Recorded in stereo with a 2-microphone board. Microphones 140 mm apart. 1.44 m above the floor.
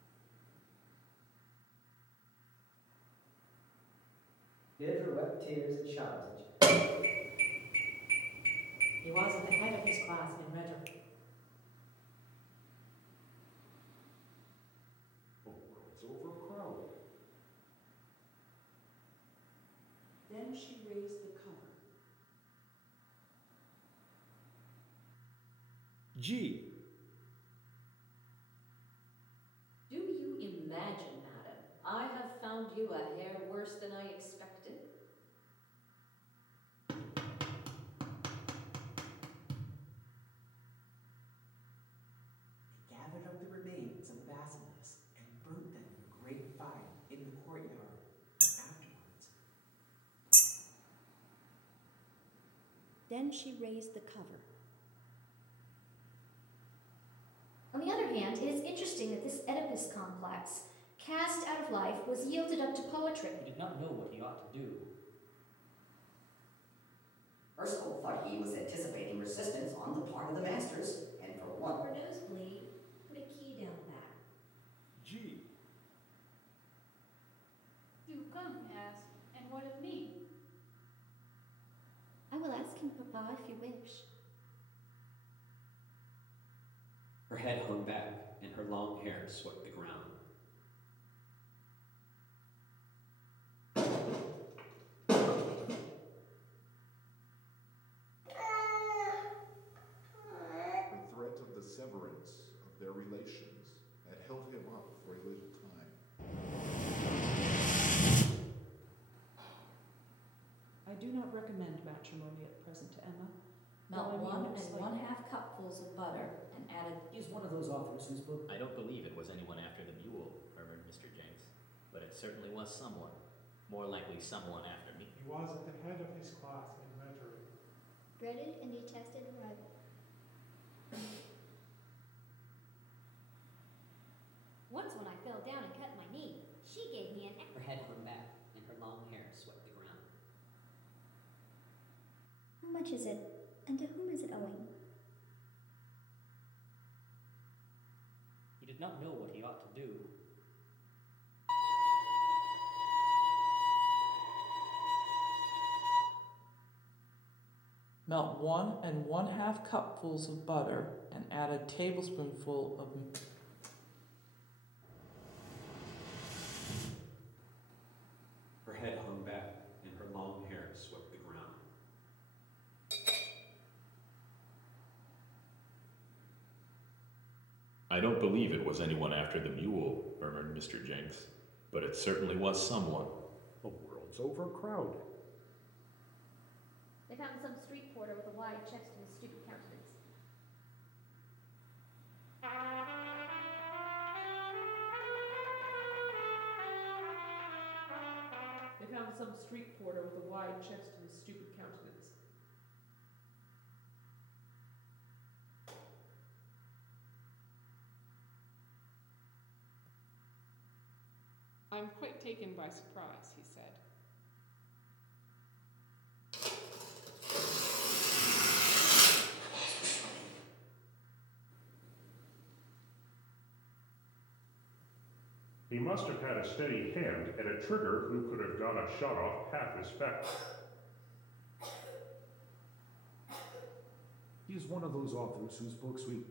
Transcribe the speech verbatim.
Here for wet tears and showers. He was at the head of his class in rhetoric. Oh, it's overcrowded. Then she raised the cover. G. Do you imagine, madam, I have found you a hair worse than I expected? They gathered up the remains of basilisks and burnt them in a great fire in the courtyard afterwards. Then she raised the cover. On the other hand, it is interesting that this Oedipus complex, cast out of life, was yielded up to poetry. He did not know what he ought to do. Ursula thought he was anticipating resistance on the part of the masters, and for one... For nosebleed, put a key down back. G. Do come, ask, and what of me? I will ask him, Papa, if you wish. Her head hung back, and her long hair swept the ground. The threat of the severance of their relations had held him up for a little time. I do not recommend matrimony at present to Emma. Melt one and one half cupfuls of butter and added... He's one of those authors whose book... I don't believe it was anyone after the mule, murmured Mister Jenks. But it certainly was someone. More likely someone after me. He was at the head of his class in rhetoric. Dreaded and detested rival. Once when I fell down and cut my knee, she gave me an... Her head hung back, and her long hair swept the ground. How much is it? And to whom is it owing? He did not know what he ought to do. Melt one and one half cupfuls of butter and add a tablespoonful of... Her head hung back, and her long hair swept the ground. I don't believe it was anyone after the mule, murmured Mister Jenks, but it certainly was someone. The world's overcrowded. They found some street porter with a wide chest and a stupid countenance. They found some street porter with a wide chest and a stupid countenance. I'm quite taken by surprise, he said. He must have had a steady hand and a trigger who could have got a shot off half his fat. He is one of those authors whose books we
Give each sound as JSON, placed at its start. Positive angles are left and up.
{"t": 4.8, "sound": "a man speaking", "side_deg": -20, "distance_m": 2.0}
{"t": 6.6, "sound": "an alarm", "side_deg": -30, "distance_m": 1.8}
{"t": 9.0, "sound": "a man speaking", "side_deg": 35, "distance_m": 2.5}
{"t": 10.9, "sound": "a finger snap", "side_deg": 50, "distance_m": 0.5}
{"t": 15.4, "sound": "a man speaking", "side_deg": 20, "distance_m": 1.8}
{"t": 20.3, "sound": "a woman speaking", "side_deg": 0, "distance_m": 2.5}
{"t": 26.1, "sound": "a man speaking", "side_deg": -50, "distance_m": 0.6}
{"t": 29.9, "sound": "a woman speaking", "side_deg": 40, "distance_m": 3.0}
{"t": 36.9, "sound": "hammering", "side_deg": -40, "distance_m": 0.9}
{"t": 42.7, "sound": "a woman speaking", "side_deg": 15, "distance_m": 2.5}
{"t": 48.4, "sound": "hammering", "side_deg": -40, "distance_m": 0.6}
{"t": 53.1, "sound": "a woman speaking", "side_deg": -60, "distance_m": 0.6}
{"t": 57.7, "sound": "a woman speaking", "side_deg": 70, "distance_m": 2.0}
{"t": 63.4, "sound": "a man speaking", "side_deg": -50, "distance_m": 1.5}
{"t": 67.6, "sound": "a man speaking", "side_deg": 25, "distance_m": 4.0}
{"t": 71.8, "sound": "a woman speaking", "side_deg": 60, "distance_m": 3.0}
{"t": 75.0, "sound": "a man speaking", "side_deg": 50, "distance_m": 1.0}
{"t": 78.1, "sound": "a woman speaking", "side_deg": 55, "distance_m": 2.5}
{"t": 82.3, "sound": "a woman speaking", "side_deg": -60, "distance_m": 0.7}
{"t": 87.3, "sound": "a man speaking", "side_deg": 75, "distance_m": 1.9}
{"t": 93.8, "sound": "a thud", "side_deg": 10, "distance_m": 2.5}
{"t": 98.2, "sound": "a cat meowing", "side_deg": 5, "distance_m": 3.0}
{"t": 100.9, "sound": "a man speaking", "side_deg": 25, "distance_m": 1.2}
{"t": 106.2, "sound": "an explosion", "side_deg": 65, "distance_m": 0.6}
{"t": 109.4, "sound": "whispering", "side_deg": -25, "distance_m": 1.1}
{"t": 110.9, "sound": "a woman speaking", "side_deg": -45, "distance_m": 0.6}
{"t": 113.9, "sound": "a woman speaking", "side_deg": 35, "distance_m": 1.7}
{"t": 117.1, "sound": "a man speaking", "side_deg": -45, "distance_m": 1.5}
{"t": 118.5, "sound": "a man speaking", "side_deg": 35, "distance_m": 1.1}
{"t": 125.2, "sound": "a man speaking", "side_deg": -10, "distance_m": 1.3}
{"t": 128.2, "sound": "a woman speaking", "side_deg": 50, "distance_m": 1.1}
{"t": 130.9, "sound": "a snare drum", "side_deg": 15, "distance_m": 3.5}
{"t": 134.7, "sound": "a woman speaking", "side_deg": -45, "distance_m": 0.9}
{"t": 137.5, "sound": "a man speaking", "side_deg": -45, "distance_m": 1.2}
{"t": 142.6, "sound": "a woman speaking", "side_deg": 65, "distance_m": 0.9}
{"t": 148.6, "sound": "a man speaking", "side_deg": -60, "distance_m": 0.9}
{"t": 151.5, "sound": "a violin", "side_deg": 10, "distance_m": 1.0}
{"t": 158.1, "sound": "a woman speaking", "side_deg": 35, "distance_m": 0.6}
{"t": 163.1, "sound": "a squeak", "side_deg": 15, "distance_m": 0.9}
{"t": 164.8, "sound": "an explosion", "side_deg": 25, "distance_m": 1.3}
{"t": 168.7, "sound": "a man speaking", "side_deg": 10, "distance_m": 2.5}
{"t": 172.9, "sound": "a bell", "side_deg": -15, "distance_m": 0.7}
{"t": 177.9, "sound": "a man speaking", "side_deg": -50, "distance_m": 0.8}
{"t": 183.6, "sound": "a man speaking", "side_deg": 15, "distance_m": 0.6}
{"t": 187.1, "sound": "a woman speaking", "side_deg": 30, "distance_m": 0.8}
{"t": 192.4, "sound": "a trumpet", "side_deg": -45, "distance_m": 1.0}
{"t": 198.8, "sound": "a woman speaking", "side_deg": -80, "distance_m": 1.1}
{"t": 205.7, "sound": "a gunshot", "side_deg": 5, "distance_m": 4.0}
{"t": 211.7, "sound": "a woman speaking", "side_deg": 45, "distance_m": 0.7}
{"t": 216.3, "sound": "tearing paper", "side_deg": 35, "distance_m": 1.5}
{"t": 219.3, "sound": "a sneeze", "side_deg": 35, "distance_m": 4.0}
{"t": 225.7, "sound": "a man speaking", "side_deg": 30, "distance_m": 0.9}
{"t": 230.2, "sound": "a cough", "side_deg": 70, "distance_m": 1.7}
{"t": 234.5, "sound": "a man speaking", "side_deg": -5, "distance_m": 0.6}